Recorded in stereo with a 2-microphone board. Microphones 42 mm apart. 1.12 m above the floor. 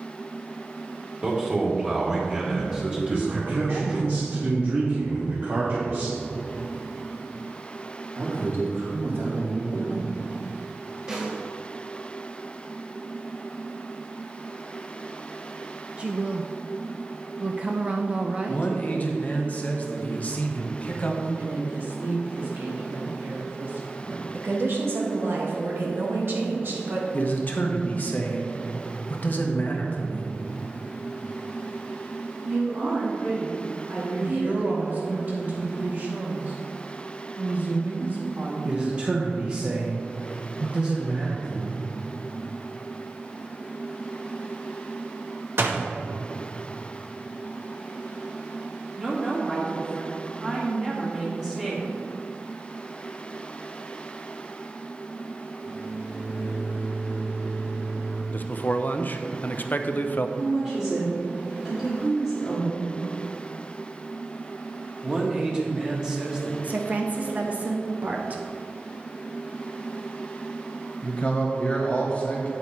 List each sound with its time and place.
1.2 s a man speaking: 20° right (ahead or behind), 2.5 m
3.1 s a man speaking: 65° right (ahead or behind), 1.7 m
8.2 s a man speaking: 60° right (ahead or behind), 3 m
11.1 s a snare drum: 25° right (ahead or behind), 3 m
16.0 s a woman speaking: 30° right (ahead or behind), 0.5 m
18.5 s a man speaking: 40° left (ahead or behind), 1.3 m
21.2 s a woman speaking: 50° right (ahead or behind), 2.0 m
24.3 s a woman speaking: 60° right (ahead or behind), 1.8 m
27.1 s a man speaking: 40° left (ahead or behind), 1.3 m
32.4 s a woman speaking: 80° right, 2 m
34.2 s a woman speaking: 45° right (ahead or behind), 2.5 m
38.6 s a man speaking: 30° right (ahead or behind), 1.0 m
45.6 s a door slam: 65° right (ahead or behind), 1.1 m
49.0 s a woman speaking: 20° right (ahead or behind), 1.5 m
55.6 s a microwave: 50° right (ahead or behind), 3 m
58.3 s a man speaking: 45° left (ahead or behind), 0.5 m
60.4 s a woman speaking: 15° right (ahead or behind), 2.5 m
65.0 s a man speaking: 20° right (ahead or behind), 1.7 m
66.6 s a woman speaking: 40° right (ahead or behind), 1.1 m
71.0 s a man speaking: 30° left (ahead or behind), 1.3 m